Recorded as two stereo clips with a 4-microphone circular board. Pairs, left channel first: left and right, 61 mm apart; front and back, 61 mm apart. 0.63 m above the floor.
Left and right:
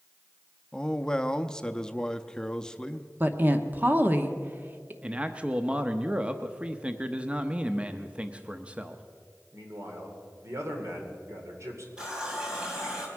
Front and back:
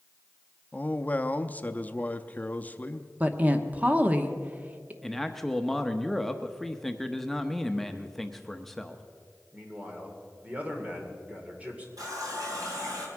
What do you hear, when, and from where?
0.7 s a man speaking: 25° left, 0.5 m
3.2 s a woman speaking: 130° right, 0.9 m
5.0 s a man speaking: 75° right, 0.7 m
9.5 s a man speaking: 115° right, 2.5 m
12.0 s a running tap: 165° right, 3 m